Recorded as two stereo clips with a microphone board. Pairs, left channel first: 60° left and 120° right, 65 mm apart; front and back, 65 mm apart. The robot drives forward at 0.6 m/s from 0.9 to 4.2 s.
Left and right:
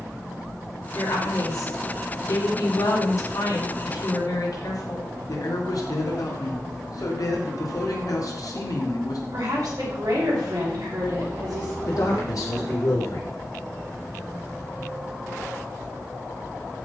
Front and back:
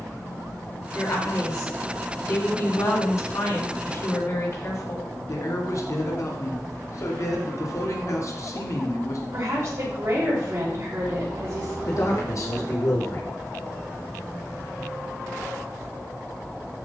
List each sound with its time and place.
0.9 s a woman speaking: 25° left, 5 m; by 5.1 s 45° left, 3.5 m
5.3 s a man speaking: 40° left, 3 m
9.3 s a woman speaking: 140° right, 5.5 m
11.9 s a man speaking: 35° left, 3.5 m